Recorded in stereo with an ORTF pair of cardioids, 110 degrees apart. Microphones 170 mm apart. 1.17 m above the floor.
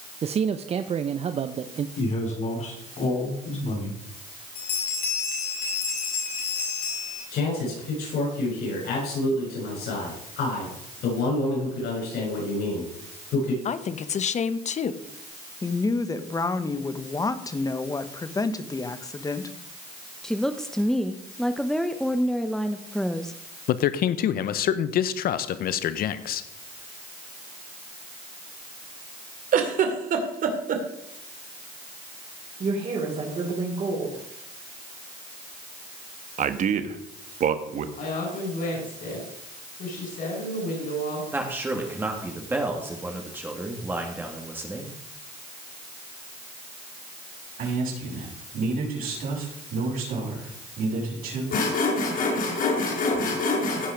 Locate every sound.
0.2 s a man speaking: 35° right, 0.7 m
2.0 s a man speaking: 45° left, 4.5 m
4.5 s a bell: 70° left, 6 m
7.3 s a man speaking: 70° left, 7.5 m
13.7 s a woman speaking: 45° left, 0.9 m
15.6 s a woman speaking: 20° left, 1.1 m
20.2 s a woman speaking: 5° left, 0.7 m
23.7 s a man speaking: 65° left, 0.8 m
29.5 s a giggle: 55° right, 2 m
32.6 s a woman speaking: 40° right, 3.5 m
36.4 s a man speaking: 50° right, 1.4 m
38.0 s a woman speaking: 55° left, 5 m
41.3 s a man speaking: 10° right, 2.0 m
47.6 s a man speaking: 55° right, 6 m
51.5 s sawing: 55° left, 4.5 m